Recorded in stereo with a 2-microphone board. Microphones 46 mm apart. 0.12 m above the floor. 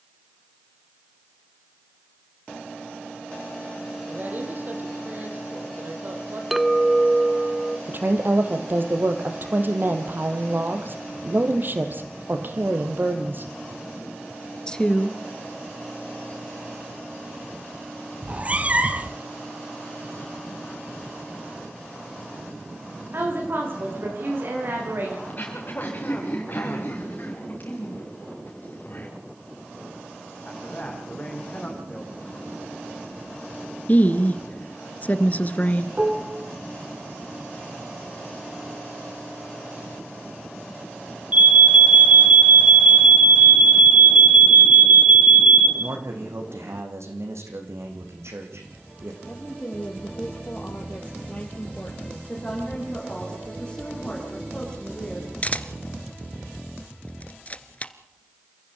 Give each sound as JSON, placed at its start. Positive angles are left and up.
{"t": 4.1, "sound": "a woman speaking", "side_deg": -45, "distance_m": 5.0}
{"t": 6.5, "sound": "a clink", "side_deg": -5, "distance_m": 0.6}
{"t": 7.9, "sound": "a woman speaking", "side_deg": -45, "distance_m": 3.5}
{"t": 14.7, "sound": "a woman speaking", "side_deg": 20, "distance_m": 1.8}
{"t": 18.2, "sound": "a cat meowing", "side_deg": -35, "distance_m": 1.3}
{"t": 23.1, "sound": "a woman speaking", "side_deg": -55, "distance_m": 9.5}
{"t": 25.2, "sound": "throat clearing", "side_deg": 40, "distance_m": 6.0}
{"t": 30.4, "sound": "a man speaking", "side_deg": 30, "distance_m": 6.0}
{"t": 33.9, "sound": "a woman speaking", "side_deg": 35, "distance_m": 1.6}
{"t": 36.0, "sound": "dishes clattering", "side_deg": -25, "distance_m": 3.0}
{"t": 41.3, "sound": "an alarm", "side_deg": -35, "distance_m": 2.0}
{"t": 45.8, "sound": "a man speaking", "side_deg": -80, "distance_m": 6.0}
{"t": 49.2, "sound": "a woman speaking", "side_deg": 30, "distance_m": 3.0}
{"t": 52.3, "sound": "a woman speaking", "side_deg": 20, "distance_m": 8.0}
{"t": 55.4, "sound": "a camera shutter", "side_deg": 30, "distance_m": 1.2}